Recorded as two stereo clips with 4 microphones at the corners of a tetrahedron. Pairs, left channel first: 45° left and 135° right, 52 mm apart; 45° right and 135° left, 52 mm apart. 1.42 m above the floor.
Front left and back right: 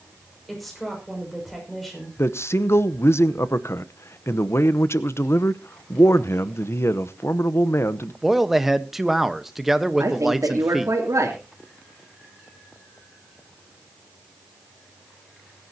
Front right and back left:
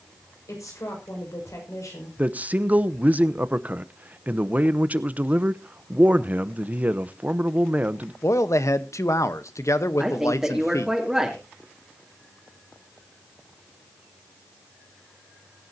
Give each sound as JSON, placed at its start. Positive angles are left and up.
{"t": 0.5, "sound": "a woman speaking", "azimuth_deg": -45, "distance_m": 6.0}
{"t": 2.2, "sound": "a man speaking", "azimuth_deg": 75, "distance_m": 0.8}
{"t": 8.2, "sound": "a man speaking", "azimuth_deg": -50, "distance_m": 1.0}
{"t": 10.0, "sound": "a woman speaking", "azimuth_deg": -140, "distance_m": 2.5}